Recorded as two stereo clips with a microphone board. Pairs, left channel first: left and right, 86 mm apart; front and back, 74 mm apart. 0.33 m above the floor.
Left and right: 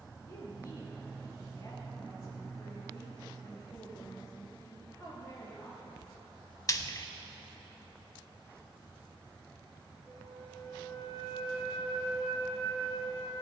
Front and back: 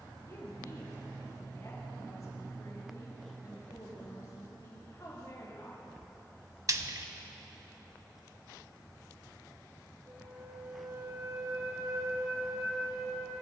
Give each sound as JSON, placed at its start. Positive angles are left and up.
{"t": 0.3, "sound": "a woman speaking", "azimuth_deg": 45, "distance_m": 4.5}
{"t": 6.7, "sound": "frying", "azimuth_deg": 140, "distance_m": 0.6}
{"t": 10.1, "sound": "a flute", "azimuth_deg": -170, "distance_m": 4.0}